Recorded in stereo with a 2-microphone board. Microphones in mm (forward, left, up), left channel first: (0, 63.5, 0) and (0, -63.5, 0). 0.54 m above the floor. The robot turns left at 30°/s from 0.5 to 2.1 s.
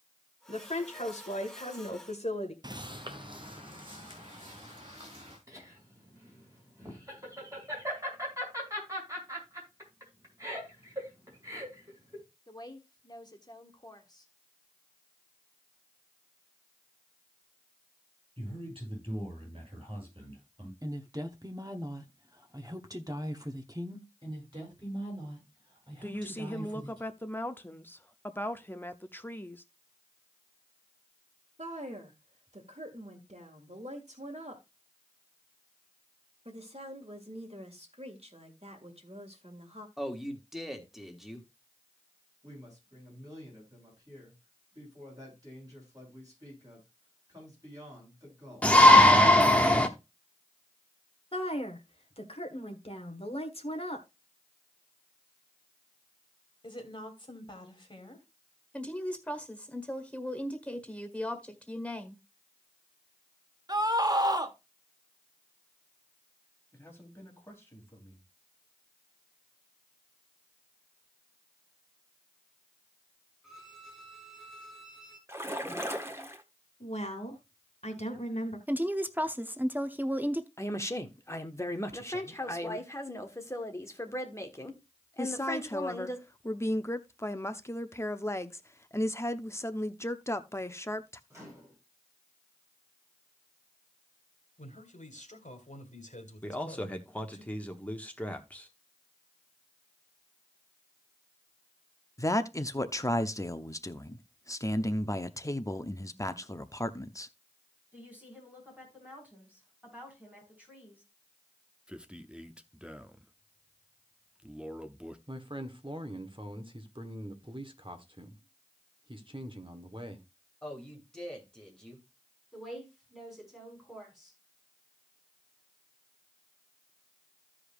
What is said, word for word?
The French housewife has no facility. The wave knows its own course. She hurried to the door and met her husband. Um, and if death be my lot, I hope to die for the king. And if death be my lot, I hope to die for the king. Do you see him look up at the mountains, about him at the trees? Fire! The curtain went down, the lights went up. For the sound was neither a screech like that which rose from the hawk. Oh, you did, did you? We must bring a million of them up here, before that danger flood we speak of comes beyond the gulf. Fire! The curtain went down, the lights went up. Is it not some bad affair? Continue this process until he will indicate to you the object you name. Oh! It hasn't been a question for me. Well, I don't remember. Continue this process until he will indicate. I am ashamed. I am very much the ashamed. The French housewife am... has no facilities for bread making. His sides, however, does... were being gripped by a muscular pair of legs, and his head was suddenly jerked up by a sharp... T when Hercules struck off one of these heads with we also had quantities of loose straps. That is what Trisdale was doing, standing by a table in his bachelor apartments. Do you see him look up at the mountains, about him at the trees? Fifty-eight down. Laura Bush. My friend Florian phones he's bringing the police costume. He's changing on the way. Oh, you did, did you? The waif knows its own course.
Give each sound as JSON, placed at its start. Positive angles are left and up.
{"t": 0.5, "sound": "a woman speaking", "azimuth_deg": 120, "distance_m": 1.9}
{"t": 2.6, "sound": "footsteps", "side_deg": -35, "distance_m": 0.7}
{"t": 5.5, "sound": "laughter", "side_deg": -25, "distance_m": 4.5}
{"t": 12.5, "sound": "a woman speaking", "side_deg": 30, "distance_m": 1.5}
{"t": 18.4, "sound": "a man speaking", "side_deg": -45, "distance_m": 7.0}
{"t": 20.8, "sound": "a woman speaking", "side_deg": -30, "distance_m": 0.9}
{"t": 24.2, "sound": "a woman speaking", "side_deg": -35, "distance_m": 7.5}
{"t": 26.0, "sound": "a woman speaking", "side_deg": 15, "distance_m": 0.7}
{"t": 31.6, "sound": "a woman speaking", "side_deg": -65, "distance_m": 1.5}
{"t": 36.5, "sound": "a woman speaking", "side_deg": -55, "distance_m": 2.0}
{"t": 40.0, "sound": "a man speaking", "side_deg": -5, "distance_m": 1.7}
{"t": 42.4, "sound": "a woman speaking", "side_deg": -30, "distance_m": 7.0}
{"t": 48.6, "sound": "a shout", "side_deg": 10, "distance_m": 0.9}
{"t": 51.3, "sound": "a woman speaking", "side_deg": 50, "distance_m": 1.5}
{"t": 56.6, "sound": "a woman speaking", "side_deg": 40, "distance_m": 3.0}
{"t": 58.7, "sound": "a woman speaking", "side_deg": 10, "distance_m": 1.5}
{"t": 63.7, "sound": "a scream", "side_deg": -30, "distance_m": 1.2}
{"t": 66.7, "sound": "a man speaking", "side_deg": 20, "distance_m": 3.5}
{"t": 73.4, "sound": "a violin", "side_deg": 0, "distance_m": 3.0}
{"t": 75.3, "sound": "a splash", "side_deg": -20, "distance_m": 1.1}
{"t": 76.8, "sound": "a woman speaking", "side_deg": 60, "distance_m": 2.5}
{"t": 78.7, "sound": "a woman speaking", "side_deg": -15, "distance_m": 0.8}
{"t": 80.6, "sound": "a man speaking", "side_deg": 25, "distance_m": 1.1}
{"t": 81.9, "sound": "a woman speaking", "side_deg": 25, "distance_m": 1.5}
{"t": 85.2, "sound": "a woman speaking", "side_deg": 20, "distance_m": 0.7}
{"t": 91.3, "sound": "a microwave", "side_deg": -20, "distance_m": 4.5}
{"t": 94.6, "sound": "a man speaking", "side_deg": 75, "distance_m": 2.0}
{"t": 96.4, "sound": "a man speaking", "side_deg": 10, "distance_m": 1.1}
{"t": 102.2, "sound": "a man speaking", "side_deg": 25, "distance_m": 0.6}
{"t": 107.9, "sound": "a woman speaking", "side_deg": -10, "distance_m": 5.0}
{"t": 111.9, "sound": "a man speaking", "side_deg": -10, "distance_m": 0.7}
{"t": 115.3, "sound": "a man speaking", "side_deg": -40, "distance_m": 1.3}
{"t": 120.6, "sound": "a man speaking", "side_deg": 5, "distance_m": 3.0}
{"t": 122.5, "sound": "a woman speaking", "side_deg": 0, "distance_m": 5.0}